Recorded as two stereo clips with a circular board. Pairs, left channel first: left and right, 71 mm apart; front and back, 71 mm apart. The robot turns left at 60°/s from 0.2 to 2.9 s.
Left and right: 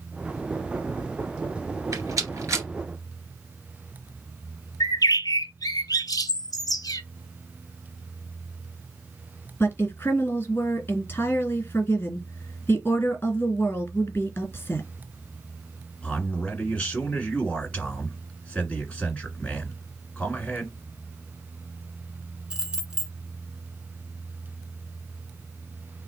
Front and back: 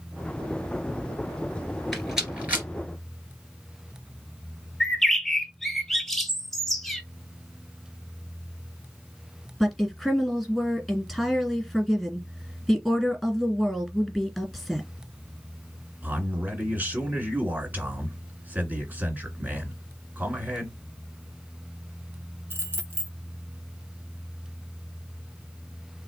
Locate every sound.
1.9 s a rattle: 85° right, 1.7 m; by 2.7 s 130° right, 1.7 m
4.8 s a bird: 85° left, 0.7 m
9.6 s a woman speaking: 90° left, 1.9 m
16.0 s a man speaking: 145° left, 1.8 m
22.5 s keys jangling: 155° right, 1.0 m